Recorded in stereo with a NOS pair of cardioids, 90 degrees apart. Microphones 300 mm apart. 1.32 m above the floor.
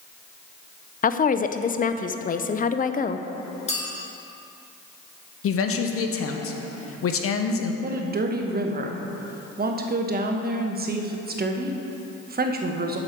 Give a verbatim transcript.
How far is it to this Matthews place, and how do I go? He ventures the attempt, which ends in... What a dirty river. Want to go down there and see if it's dirty? French rivers are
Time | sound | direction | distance
1.0 | a woman speaking | 30° left | 0.6 m
3.7 | a clink | 20° left | 3 m
5.4 | a man speaking | 50° left | 0.9 m
7.8 | a woman speaking | 30° right | 1.2 m